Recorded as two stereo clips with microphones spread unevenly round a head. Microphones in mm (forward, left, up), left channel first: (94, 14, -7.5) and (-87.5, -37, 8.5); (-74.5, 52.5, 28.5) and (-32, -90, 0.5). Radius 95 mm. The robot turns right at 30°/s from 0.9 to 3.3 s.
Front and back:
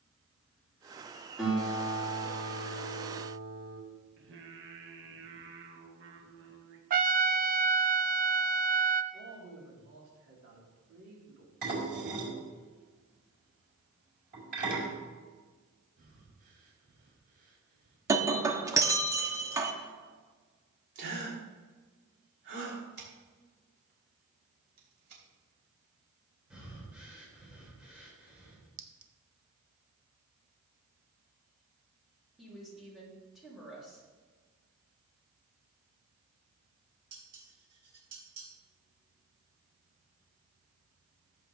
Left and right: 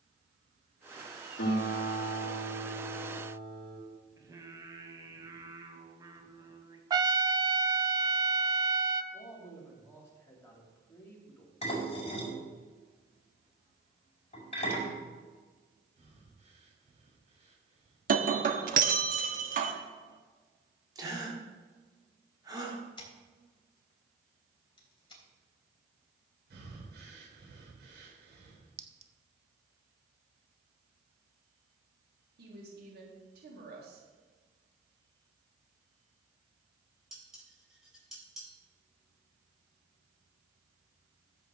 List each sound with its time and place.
1.4 s a guitar: 110° left, 4.5 m; by 3.8 s 165° left, 4.5 m
4.2 s singing: 140° right, 1.6 m
6.9 s a trumpet: 140° right, 0.6 m
9.1 s a man speaking: straight behind, 4 m
11.6 s dishes clattering: 150° left, 5 m
16.0 s breathing: 120° right, 4.5 m
18.1 s breaking glass: 100° right, 1.1 m
20.9 s a gasp: 140° right, 3.5 m
23.0 s scissors: 160° left, 3.5 m
26.5 s breathing: 80° right, 3.5 m
28.8 s a clink: 120° right, 1.0 m
32.4 s a woman speaking: 75° right, 3 m
37.1 s dishes clattering: 165° right, 4 m